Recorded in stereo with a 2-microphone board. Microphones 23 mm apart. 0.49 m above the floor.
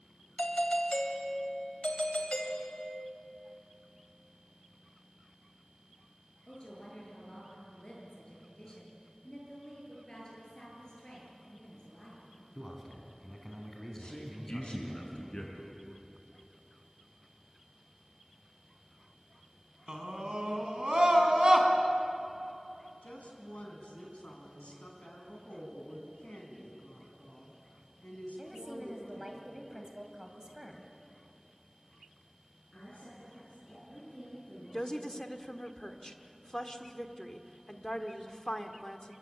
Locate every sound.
0.4 s a doorbell: 70° left (ahead or behind), 3 m
6.5 s a woman speaking: 35° left (ahead or behind), 9.5 m
12.6 s a man speaking: 20° left (ahead or behind), 4.5 m
13.9 s a man speaking: 40° left (ahead or behind), 6.5 m
19.9 s a scream: 35° right (ahead or behind), 5 m
23.0 s a woman speaking: 60° left (ahead or behind), 5.5 m
28.4 s a woman speaking: 30° right (ahead or behind), 2.5 m
32.7 s a woman speaking: 60° left (ahead or behind), 9 m
34.7 s a woman speaking: 30° left (ahead or behind), 1.5 m